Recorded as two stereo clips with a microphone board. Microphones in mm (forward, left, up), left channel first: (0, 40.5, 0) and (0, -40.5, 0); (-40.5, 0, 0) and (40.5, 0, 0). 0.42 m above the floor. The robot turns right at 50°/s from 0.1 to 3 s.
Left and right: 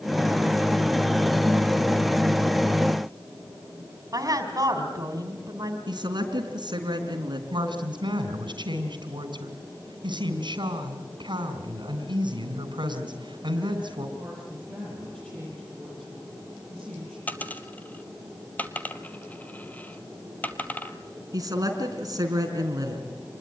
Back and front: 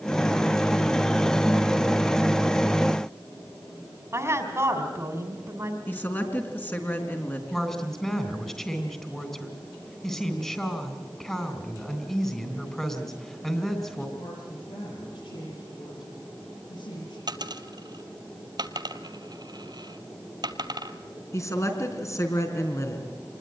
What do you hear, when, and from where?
4.1 s a woman speaking: 50° right, 2.5 m
5.9 s a woman speaking: 115° right, 3.5 m
7.5 s a woman speaking: 95° right, 3.5 m
14.2 s a woman speaking: 170° left, 9.5 m
17.3 s a dropped coin: 20° left, 1.1 m
21.3 s a woman speaking: 130° right, 4 m